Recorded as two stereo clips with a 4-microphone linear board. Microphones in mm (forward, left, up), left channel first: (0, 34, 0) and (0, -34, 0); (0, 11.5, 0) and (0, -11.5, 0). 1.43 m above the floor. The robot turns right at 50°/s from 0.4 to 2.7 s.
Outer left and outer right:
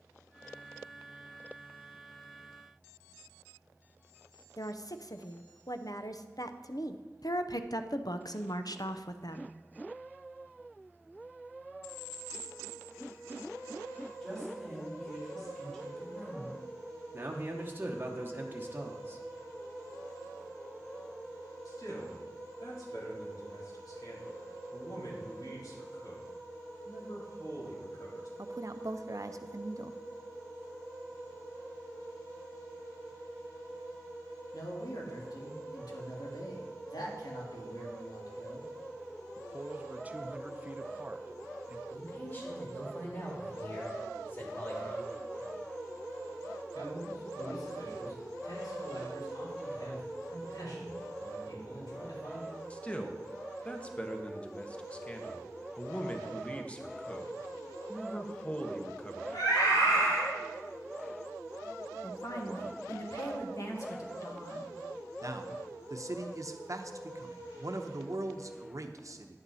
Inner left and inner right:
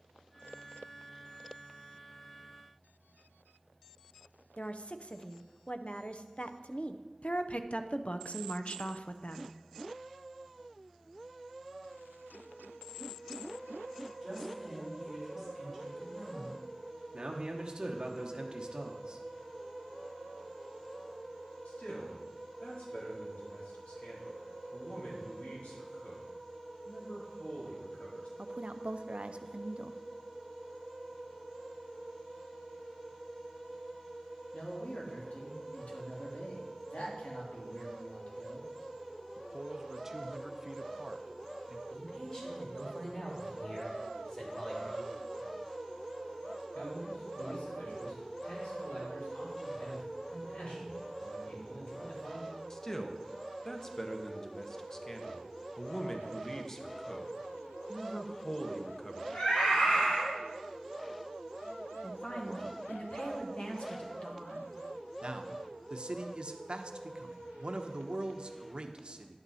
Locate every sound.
4.6 s a woman speaking: 65° left (ahead or behind), 0.6 m
7.2 s a woman speaking: 70° left (ahead or behind), 0.6 m
14.2 s a woman speaking: 5° left (ahead or behind), 5.5 m
17.1 s a man speaking: 35° right (ahead or behind), 1.2 m
21.6 s a man speaking: 80° left, 4 m
28.4 s a woman speaking: 55° right (ahead or behind), 0.6 m
34.5 s a man speaking: 75° left (ahead or behind), 2 m
39.4 s a man speaking: 20° right (ahead or behind), 0.6 m
41.9 s a man speaking: 30° left (ahead or behind), 3 m
46.8 s a man speaking: 85° left, 5.5 m
52.7 s a man speaking: 20° left (ahead or behind), 1.0 m
59.3 s a scream: 80° left, 5.5 m
62.0 s a woman speaking: 55° left (ahead or behind), 1.8 m
65.2 s a man speaking: 50° right (ahead or behind), 0.7 m